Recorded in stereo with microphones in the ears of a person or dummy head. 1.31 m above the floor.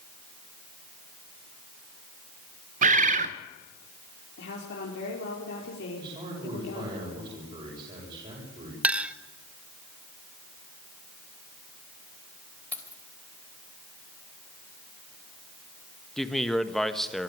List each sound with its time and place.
2.8 s a bird: 40° right (ahead or behind), 1.4 m
4.4 s a woman speaking: 65° left (ahead or behind), 3.5 m
6.0 s a man speaking: 30° right (ahead or behind), 7.5 m
8.8 s a clink: 5° right (ahead or behind), 0.7 m
12.7 s keys jangling: 10° left (ahead or behind), 3.5 m
16.2 s a man speaking: 5° left (ahead or behind), 1.5 m